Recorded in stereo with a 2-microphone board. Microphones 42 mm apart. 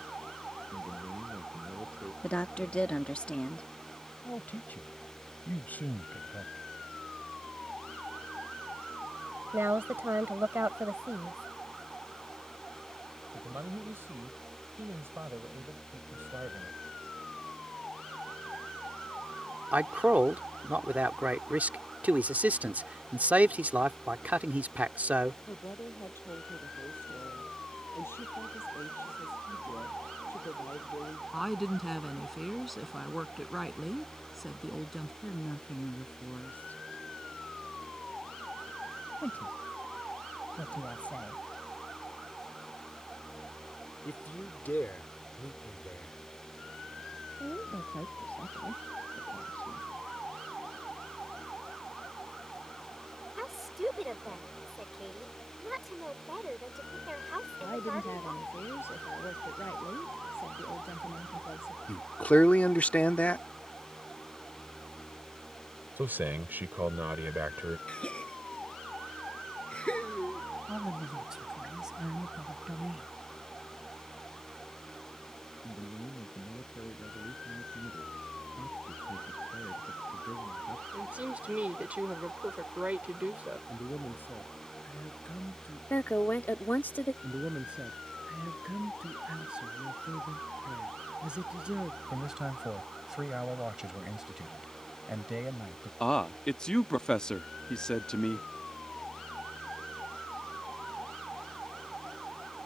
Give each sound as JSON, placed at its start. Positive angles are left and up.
{"t": 0.7, "sound": "a man speaking", "side_deg": -45}
{"t": 2.2, "sound": "a woman speaking", "side_deg": 30}
{"t": 4.2, "sound": "a man speaking", "side_deg": 45}
{"t": 9.5, "sound": "a woman speaking", "side_deg": -70}
{"t": 13.3, "sound": "a man speaking", "side_deg": -75}
{"t": 19.7, "sound": "a man speaking", "side_deg": -40}
{"t": 25.5, "sound": "a woman speaking", "side_deg": 85}
{"t": 31.3, "sound": "a woman speaking", "side_deg": 0}
{"t": 35.2, "sound": "a woman speaking", "side_deg": 45}
{"t": 39.2, "sound": "a woman speaking", "side_deg": 35}
{"t": 44.0, "sound": "a man speaking", "side_deg": 45}
{"t": 47.4, "sound": "a woman speaking", "side_deg": 30}
{"t": 53.4, "sound": "a woman speaking", "side_deg": -5}
{"t": 57.6, "sound": "a woman speaking", "side_deg": 85}
{"t": 61.9, "sound": "a man speaking", "side_deg": 35}
{"t": 66.0, "sound": "a man speaking", "side_deg": -55}
{"t": 67.9, "sound": "a gasp", "side_deg": 25}
{"t": 70.7, "sound": "a man speaking", "side_deg": -15}
{"t": 75.6, "sound": "a man speaking", "side_deg": 55}
{"t": 80.9, "sound": "a woman speaking", "side_deg": -35}
{"t": 83.7, "sound": "a man speaking", "side_deg": 50}
{"t": 85.9, "sound": "a woman speaking", "side_deg": 50}
{"t": 87.2, "sound": "a man speaking", "side_deg": -25}
{"t": 92.1, "sound": "a man speaking", "side_deg": -10}
{"t": 96.0, "sound": "a man speaking", "side_deg": 20}